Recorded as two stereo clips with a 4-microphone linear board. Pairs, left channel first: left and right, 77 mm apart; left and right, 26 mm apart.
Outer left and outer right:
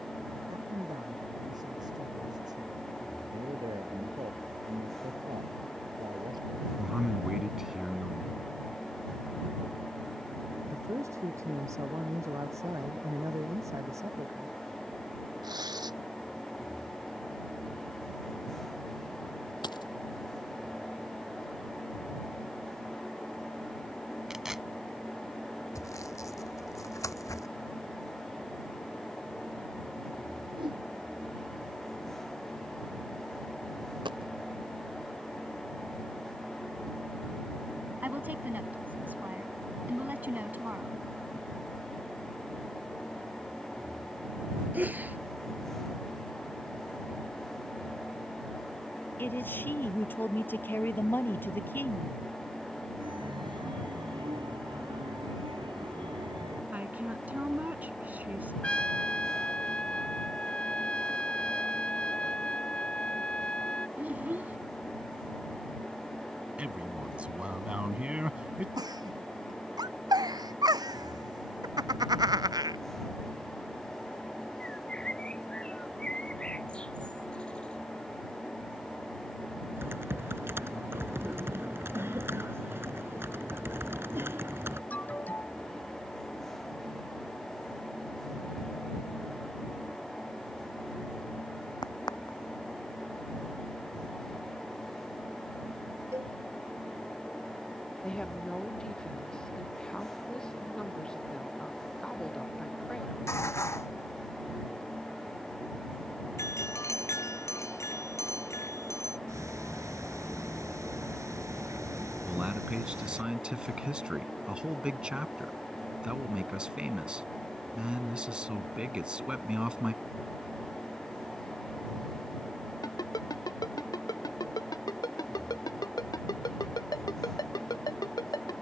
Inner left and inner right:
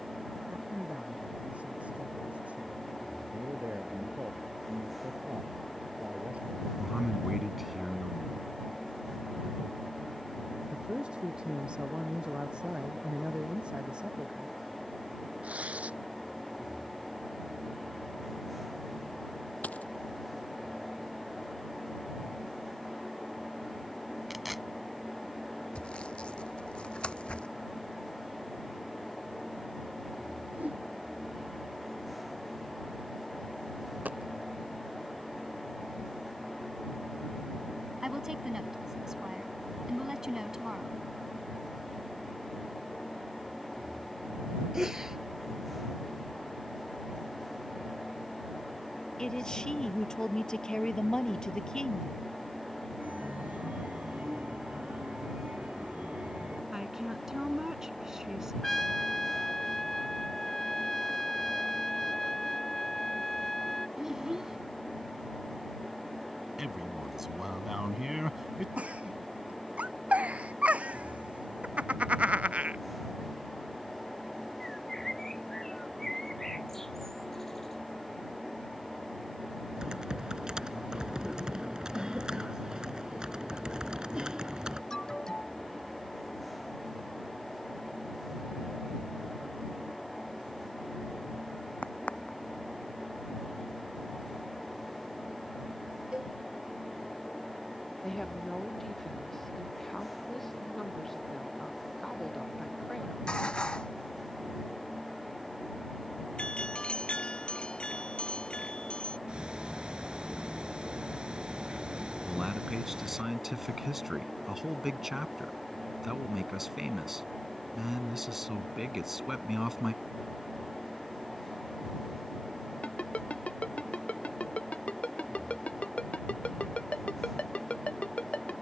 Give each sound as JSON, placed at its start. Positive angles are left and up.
{"t": 0.5, "sound": "a man speaking", "side_deg": -60}
{"t": 3.3, "sound": "a man speaking", "side_deg": -65}
{"t": 6.8, "sound": "a man speaking", "side_deg": -5}
{"t": 10.7, "sound": "a man speaking", "side_deg": -40}
{"t": 15.4, "sound": "tearing paper", "side_deg": -60}
{"t": 19.6, "sound": "a dropped coin", "side_deg": 70}
{"t": 24.3, "sound": "tearing paper", "side_deg": -5}
{"t": 25.8, "sound": "sawing", "side_deg": 45}
{"t": 30.5, "sound": "a whoosh", "side_deg": -80}
{"t": 34.0, "sound": "a dropped coin", "side_deg": -85}
{"t": 38.0, "sound": "a woman speaking", "side_deg": -20}
{"t": 44.7, "sound": "a sneeze", "side_deg": -20}
{"t": 49.2, "sound": "a man speaking", "side_deg": 25}
{"t": 53.0, "sound": "a chime", "side_deg": -85}
{"t": 56.7, "sound": "a woman speaking", "side_deg": -20}
{"t": 58.6, "sound": "a trumpet", "side_deg": 15}
{"t": 64.0, "sound": "a child speaking", "side_deg": -20}
{"t": 66.6, "sound": "a man speaking", "side_deg": -15}
{"t": 68.8, "sound": "a giggle", "side_deg": -60}
{"t": 74.6, "sound": "a bird", "side_deg": 15}
{"t": 79.8, "sound": "typing on a keyboard", "side_deg": -30}
{"t": 84.9, "sound": "an alarm", "side_deg": 20}
{"t": 91.8, "sound": "a crack", "side_deg": 65}
{"t": 96.1, "sound": "a cowbell", "side_deg": -35}
{"t": 98.0, "sound": "a woman speaking", "side_deg": 10}
{"t": 103.3, "sound": "dishes clattering", "side_deg": 35}
{"t": 106.4, "sound": "a doorbell", "side_deg": 40}
{"t": 109.3, "sound": "ticking", "side_deg": -40}
{"t": 112.2, "sound": "a man speaking", "side_deg": -15}
{"t": 122.8, "sound": "a ringtone", "side_deg": 55}